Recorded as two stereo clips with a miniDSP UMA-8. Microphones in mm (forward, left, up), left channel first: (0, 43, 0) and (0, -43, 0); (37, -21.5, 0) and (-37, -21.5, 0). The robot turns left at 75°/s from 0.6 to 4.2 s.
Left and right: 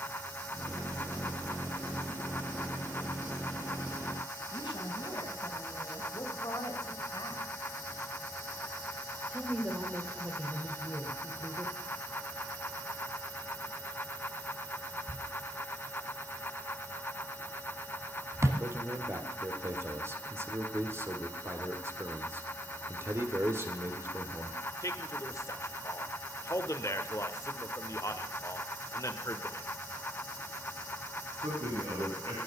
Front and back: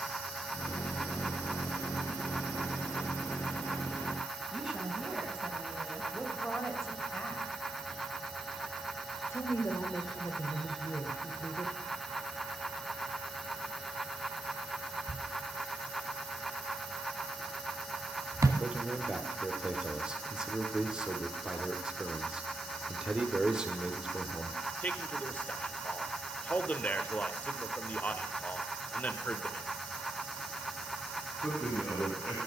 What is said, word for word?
Something that almost like a new year, because it Children ran back to their playfellows, considerably sobered by their experience, and Teddy very soon made his way home. Take them to the reception hall. Hold them there till I signal from the audience hall, and then herd them in. Something of an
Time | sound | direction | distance
4.5 | a woman speaking | 100° left | 3 m
6.1 | a woman speaking | 85° left | 1.7 m
9.3 | a woman speaking | 35° right | 1.8 m
15.1 | a thud | 140° right | 1.4 m
18.6 | a man speaking | 115° right | 1.4 m
24.8 | a man speaking | 60° left | 1.1 m
31.4 | a man speaking | 80° right | 3.5 m